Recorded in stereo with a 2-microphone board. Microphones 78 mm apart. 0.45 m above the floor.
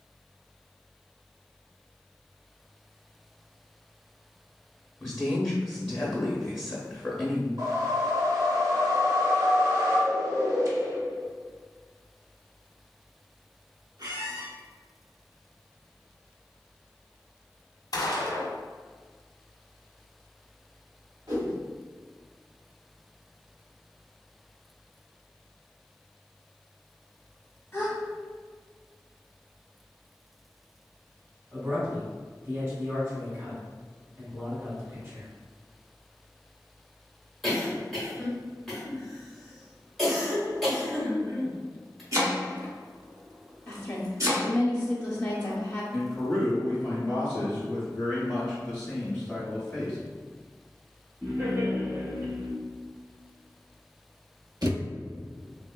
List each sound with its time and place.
5.0 s a woman speaking: 15° left (ahead or behind), 0.8 m
7.6 s a whoosh: 50° right (ahead or behind), 0.9 m
14.0 s a squeak: 70° right (ahead or behind), 0.8 m
17.9 s a gunshot: 55° left (ahead or behind), 0.6 m
21.3 s a whoosh: 55° right (ahead or behind), 1.0 m
27.7 s a gasp: 30° left (ahead or behind), 1.1 m
31.5 s a man speaking: 35° right (ahead or behind), 1.6 m
37.4 s a cough: 5° left (ahead or behind), 1.4 m
42.1 s chopping: 50° right (ahead or behind), 0.9 m
43.7 s a woman speaking: 15° left (ahead or behind), 0.7 m
45.9 s a man speaking: 10° left (ahead or behind), 1.7 m
51.2 s laughter: 30° right (ahead or behind), 1.6 m
54.6 s a thud: 65° right (ahead or behind), 0.7 m